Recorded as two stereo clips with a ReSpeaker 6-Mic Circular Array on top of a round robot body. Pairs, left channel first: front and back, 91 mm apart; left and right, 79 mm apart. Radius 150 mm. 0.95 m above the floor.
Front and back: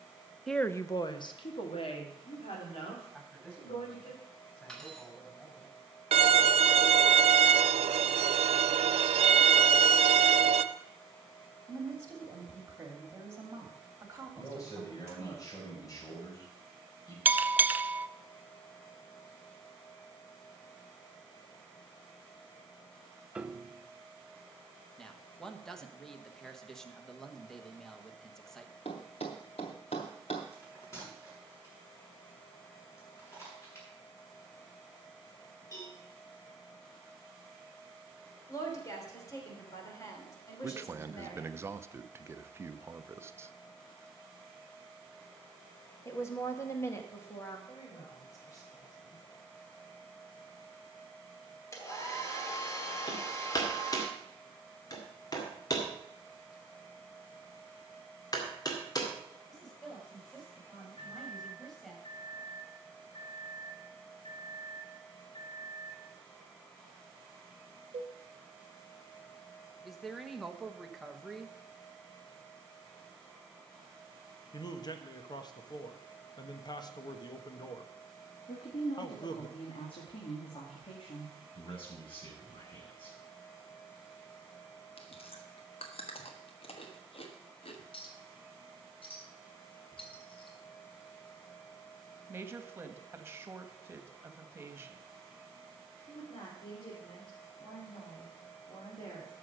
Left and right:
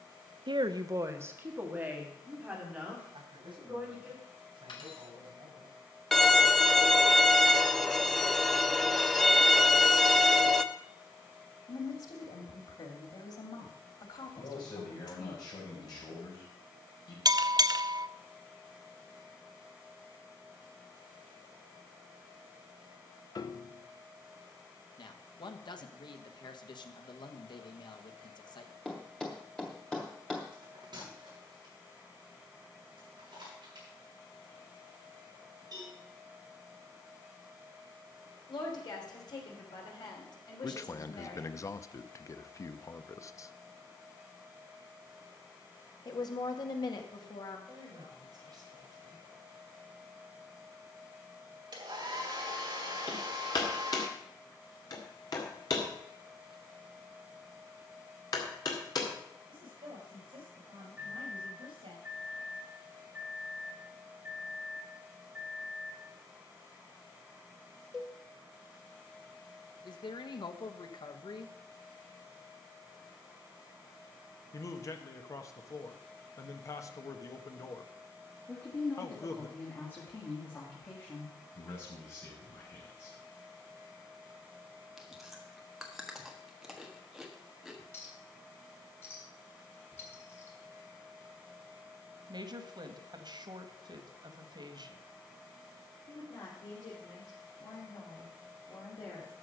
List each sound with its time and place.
0.5 s a woman speaking: 90° right, 0.7 m; by 4.1 s 10° right, 5 m
3.1 s a man speaking: 75° right, 6.5 m
4.7 s cutlery clinking: 80° left, 1.8 m
6.1 s a violin: 175° left, 0.5 m
11.7 s a woman speaking: 115° left, 3 m
14.4 s a man speaking: 55° left, 5.5 m
17.2 s a bell: 110° right, 0.6 m
23.4 s a piano: 105° left, 0.7 m
25.0 s a man speaking: 85° left, 1.5 m
28.9 s a thud: 5° left, 0.5 m
30.5 s a bell: 60° right, 7 m
35.7 s a cowbell: 55° right, 6 m
38.5 s a woman speaking: 55° left, 3 m
40.6 s a man speaking: 125° left, 0.9 m
46.0 s a woman speaking: 60° left, 2 m
47.7 s a woman speaking: 50° right, 5 m
51.7 s a hair dryer: 60° right, 1.2 m
53.1 s hammering: 50° left, 2 m
59.5 s a woman speaking: 85° right, 6 m
61.0 s a microwave: 20° right, 3 m
67.9 s a cowbell: 175° left, 0.7 m
69.8 s a woman speaking: 90° left, 1.3 m
74.5 s a man speaking: 40° left, 1.4 m
78.5 s a woman speaking: 25° left, 2.5 m
81.5 s a man speaking: 30° left, 5.5 m
85.0 s chewing: 5° right, 1.5 m
87.9 s a clink: 25° left, 1.8 m
92.3 s a woman speaking: 115° right, 1.4 m
96.1 s a woman speaking: 40° left, 4 m